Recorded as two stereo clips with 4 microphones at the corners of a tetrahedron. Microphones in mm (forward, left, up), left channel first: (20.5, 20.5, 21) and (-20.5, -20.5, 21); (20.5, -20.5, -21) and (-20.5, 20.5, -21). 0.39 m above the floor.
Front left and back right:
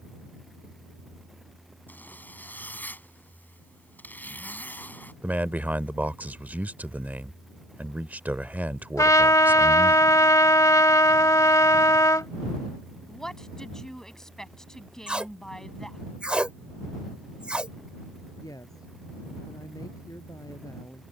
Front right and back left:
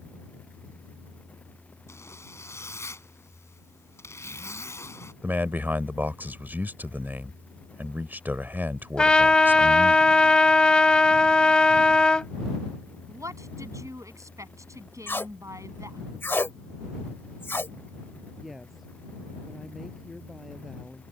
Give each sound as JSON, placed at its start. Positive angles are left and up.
{"t": 1.9, "sound": "a zipper", "azimuth_deg": -15}
{"t": 5.2, "sound": "a man speaking", "azimuth_deg": 175}
{"t": 9.0, "sound": "a trumpet", "azimuth_deg": 30}
{"t": 13.1, "sound": "a woman speaking", "azimuth_deg": 125}
{"t": 15.1, "sound": "tape being pulled", "azimuth_deg": -70}
{"t": 18.4, "sound": "a woman speaking", "azimuth_deg": 50}